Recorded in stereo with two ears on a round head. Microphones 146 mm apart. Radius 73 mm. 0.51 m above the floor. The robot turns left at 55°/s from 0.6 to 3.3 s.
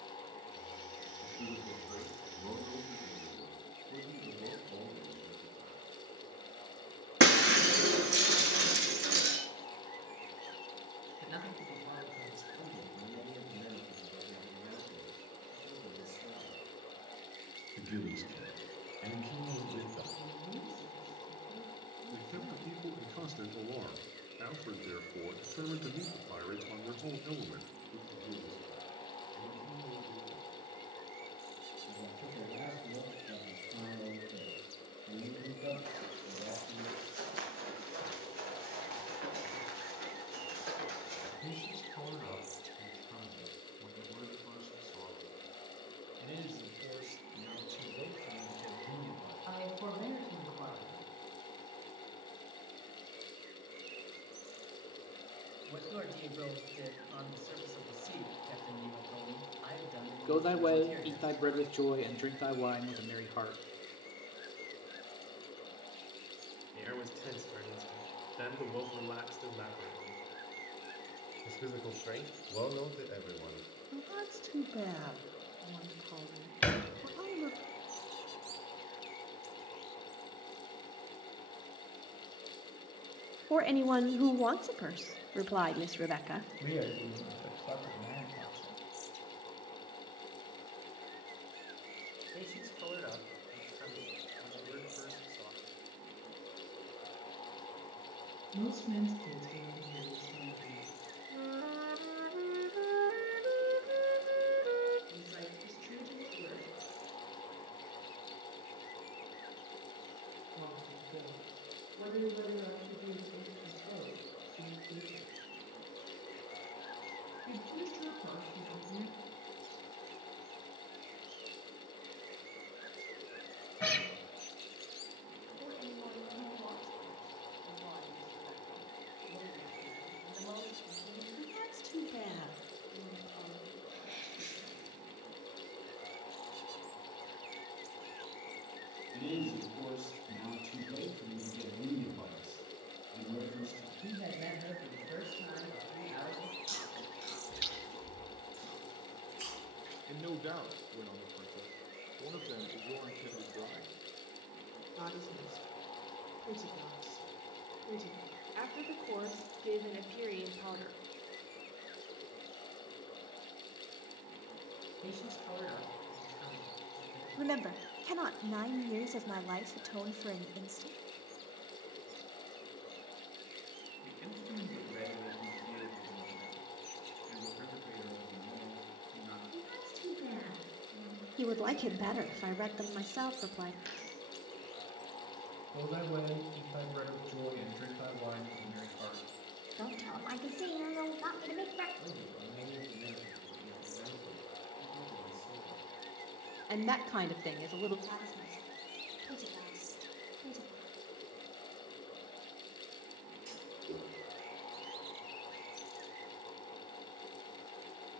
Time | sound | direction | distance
1.2 | a man speaking | 55° left | 5 m
7.2 | breaking glass | 75° right (ahead or behind) | 3.5 m
11.2 | a man speaking | 55° right (ahead or behind) | 3.5 m
12.5 | a man speaking | 40° right (ahead or behind) | 5.5 m
17.8 | a man speaking | 60° right (ahead or behind) | 2.5 m
20.1 | a woman speaking | 35° right (ahead or behind) | 6 m
22.1 | a man speaking | 25° right (ahead or behind) | 1.4 m
28.1 | a man speaking | 65° right (ahead or behind) | 8.5 m
31.9 | a man speaking | 45° right (ahead or behind) | 7 m
35.9 | running footsteps | 50° right (ahead or behind) | 8 m
41.4 | a man speaking | 10° left (ahead or behind) | 4 m
46.2 | a man speaking | 70° right (ahead or behind) | 2 m
49.5 | a man speaking | 30° right (ahead or behind) | 5 m
55.7 | a man speaking | 15° right (ahead or behind) | 3 m
60.2 | a man speaking | 35° left (ahead or behind) | 0.8 m
66.8 | a man speaking | 5° right (ahead or behind) | 1.6 m
71.5 | a man speaking | 25° left (ahead or behind) | 1.4 m
73.9 | a woman speaking | 15° right (ahead or behind) | 0.9 m
76.6 | a thud | 10° left (ahead or behind) | 1.6 m
83.5 | a woman speaking | centre (ahead or behind) | 0.7 m
86.6 | a man speaking | 20° left (ahead or behind) | 2.5 m
92.3 | a man speaking | 10° right (ahead or behind) | 1.9 m
98.5 | a woman speaking | 55° right (ahead or behind) | 6 m
101.3 | a flute | 75° right (ahead or behind) | 0.5 m
105.1 | a woman speaking | 80° right | 7.5 m
110.6 | a woman speaking | 70° right (ahead or behind) | 8.5 m
117.5 | a woman speaking | 75° right (ahead or behind) | 9 m
123.8 | a guitar | 10° left (ahead or behind) | 2.5 m
125.6 | a woman speaking | 25° right (ahead or behind) | 3.5 m
131.4 | a woman speaking | 45° left (ahead or behind) | 1.2 m
133.9 | a sneeze | 50° right (ahead or behind) | 8.5 m
139.1 | a man speaking | 10° right (ahead or behind) | 4.5 m
144.0 | a man speaking | 50° right (ahead or behind) | 3 m
146.7 | chewing | 65° right (ahead or behind) | 9 m
150.1 | a man speaking | 30° right (ahead or behind) | 0.8 m
155.0 | a woman speaking | 25° right (ahead or behind) | 1.5 m
158.6 | a woman speaking | 45° right (ahead or behind) | 1.5 m
165.0 | a man speaking | 70° right (ahead or behind) | 6 m
167.4 | a woman speaking | 20° right (ahead or behind) | 0.7 m
174.0 | a man speaking | 60° right (ahead or behind) | 8 m
179.5 | a woman speaking | 75° right (ahead or behind) | 8 m
181.4 | a woman speaking | 25° right (ahead or behind) | 1.1 m
183.8 | a dropped coin | 70° right (ahead or behind) | 3.5 m
185.7 | a man speaking | 50° right (ahead or behind) | 2.5 m
189.8 | a woman speaking | 5° right (ahead or behind) | 1.7 m
192.0 | a man speaking | 75° right (ahead or behind) | 4.5 m
196.7 | a woman speaking | 25° right (ahead or behind) | 1.1 m
198.1 | a woman speaking | 30° right (ahead or behind) | 3.5 m
203.4 | a clunk | 50° right (ahead or behind) | 9.5 m